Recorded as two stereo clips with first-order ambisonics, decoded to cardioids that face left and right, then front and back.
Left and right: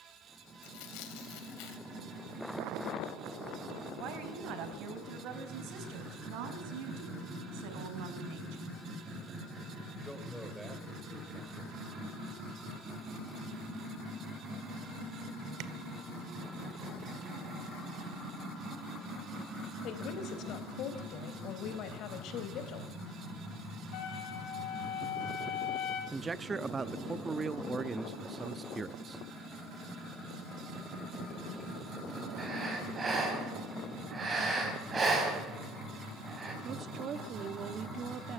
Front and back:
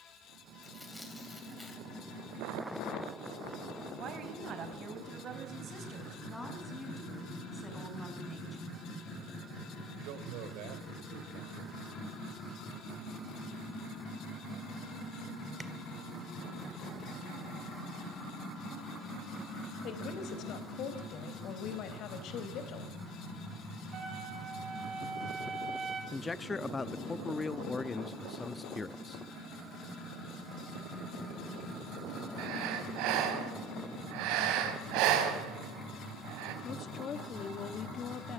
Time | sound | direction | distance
0.6 | tearing paper | 80° left | 3 m
4.0 | a woman speaking | 125° right | 4 m
6.3 | a woman speaking | 80° right | 4.5 m
10.0 | a man speaking | straight behind | 3.5 m
15.6 | tapping | 95° right | 1.6 m
19.8 | a woman speaking | 45° left | 3.5 m
23.9 | a trumpet | 120° left | 5.5 m
26.1 | a man speaking | 45° right | 0.6 m
32.4 | breathing | 160° right | 5 m
36.6 | a woman speaking | 45° right | 1.1 m